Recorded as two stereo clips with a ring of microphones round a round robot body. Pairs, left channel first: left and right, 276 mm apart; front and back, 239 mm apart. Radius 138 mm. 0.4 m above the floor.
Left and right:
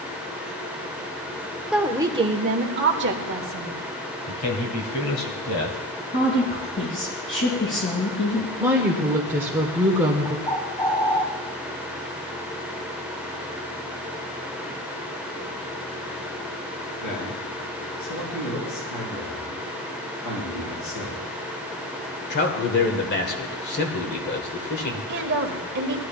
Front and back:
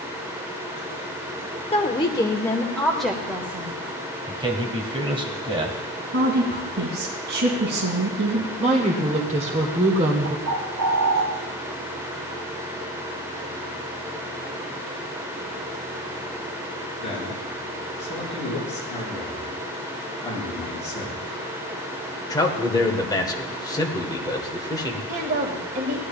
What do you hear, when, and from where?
1.7 s a woman speaking: 5° right, 1.1 m; by 3.8 s 100° right, 1.6 m
4.3 s a man speaking: 115° left, 3 m
6.1 s a woman speaking: 135° left, 3 m
8.6 s a woman speaking: 165° right, 1.4 m
10.5 s a bird: 160° left, 2.5 m
17.0 s a man speaking: 60° left, 7.5 m
22.3 s a man speaking: 65° left, 1.8 m
25.1 s a woman speaking: 130° right, 1.7 m